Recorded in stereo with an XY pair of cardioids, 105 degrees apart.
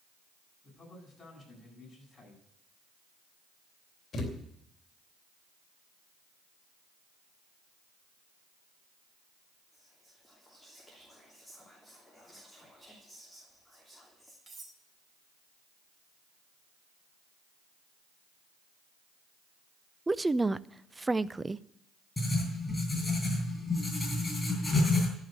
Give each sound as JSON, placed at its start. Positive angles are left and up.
{"t": 0.6, "sound": "a man speaking", "azimuth_deg": 25, "distance_m": 8.5}
{"t": 4.1, "sound": "a thud", "azimuth_deg": 45, "distance_m": 3.0}
{"t": 9.7, "sound": "whispering", "azimuth_deg": 10, "distance_m": 3.0}
{"t": 14.5, "sound": "cutlery clinking", "azimuth_deg": -15, "distance_m": 3.5}
{"t": 20.1, "sound": "a woman speaking", "azimuth_deg": -15, "distance_m": 0.5}
{"t": 22.2, "sound": "writing", "azimuth_deg": 15, "distance_m": 7.5}